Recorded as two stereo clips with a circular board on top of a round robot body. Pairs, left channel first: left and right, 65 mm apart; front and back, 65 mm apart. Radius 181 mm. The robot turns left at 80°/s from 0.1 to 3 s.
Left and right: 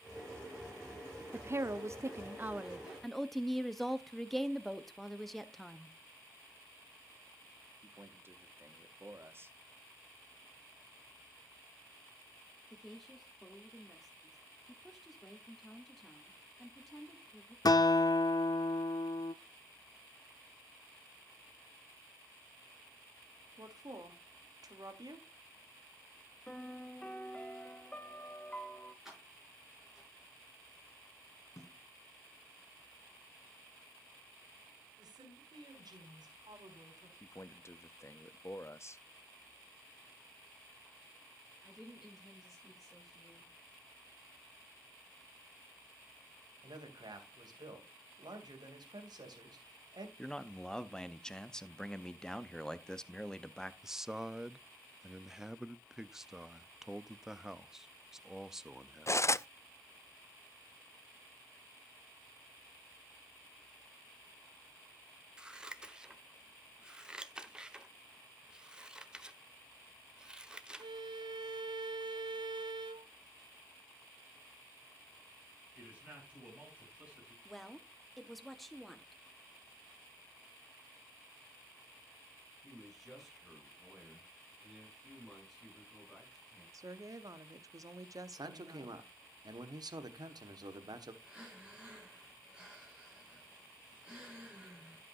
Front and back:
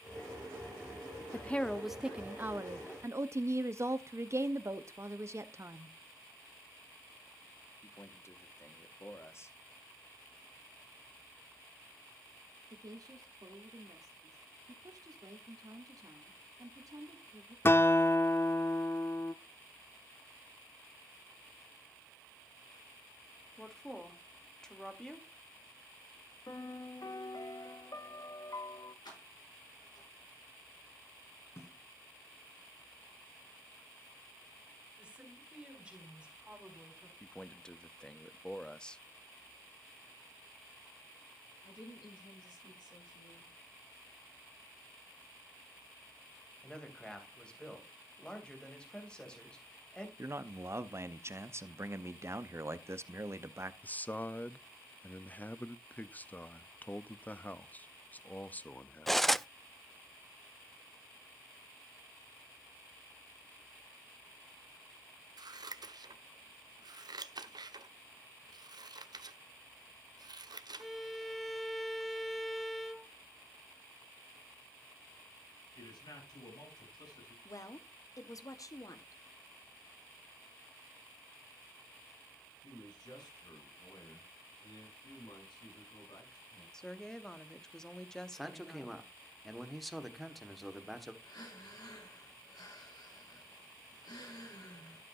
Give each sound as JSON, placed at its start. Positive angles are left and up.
{"t": 1.3, "sound": "a woman speaking", "azimuth_deg": -50, "distance_m": 1.0}
{"t": 7.8, "sound": "a man speaking", "azimuth_deg": -40, "distance_m": 1.6}
{"t": 12.7, "sound": "a woman speaking", "azimuth_deg": 180, "distance_m": 2.0}
{"t": 17.6, "sound": "a guitar", "azimuth_deg": 60, "distance_m": 0.6}
{"t": 23.6, "sound": "a woman speaking", "azimuth_deg": -80, "distance_m": 2.5}
{"t": 26.5, "sound": "a piano", "azimuth_deg": 20, "distance_m": 1.1}
{"t": 29.1, "sound": "keys jangling", "azimuth_deg": -5, "distance_m": 7.5}
{"t": 31.6, "sound": "a snare drum", "azimuth_deg": 50, "distance_m": 4.0}
{"t": 35.0, "sound": "a woman speaking", "azimuth_deg": -105, "distance_m": 5.0}
{"t": 37.2, "sound": "a man speaking", "azimuth_deg": 75, "distance_m": 0.8}
{"t": 41.6, "sound": "a woman speaking", "azimuth_deg": -5, "distance_m": 8.0}
{"t": 46.6, "sound": "a man speaking", "azimuth_deg": -75, "distance_m": 3.0}
{"t": 50.2, "sound": "a man speaking", "azimuth_deg": 170, "distance_m": 1.0}
{"t": 53.8, "sound": "a man speaking", "azimuth_deg": -15, "distance_m": 0.8}
{"t": 59.1, "sound": "cutlery clinking", "azimuth_deg": 85, "distance_m": 0.6}
{"t": 65.4, "sound": "scissors", "azimuth_deg": -165, "distance_m": 0.9}
{"t": 70.8, "sound": "a violin", "azimuth_deg": -90, "distance_m": 0.9}
{"t": 75.8, "sound": "a man speaking", "azimuth_deg": -15, "distance_m": 7.5}
{"t": 77.5, "sound": "a woman speaking", "azimuth_deg": 5, "distance_m": 1.3}
{"t": 82.6, "sound": "a man speaking", "azimuth_deg": 0, "distance_m": 7.0}
{"t": 86.7, "sound": "a woman speaking", "azimuth_deg": -80, "distance_m": 1.2}
{"t": 88.3, "sound": "a man speaking", "azimuth_deg": -90, "distance_m": 1.6}
{"t": 91.2, "sound": "breathing", "azimuth_deg": -10, "distance_m": 6.5}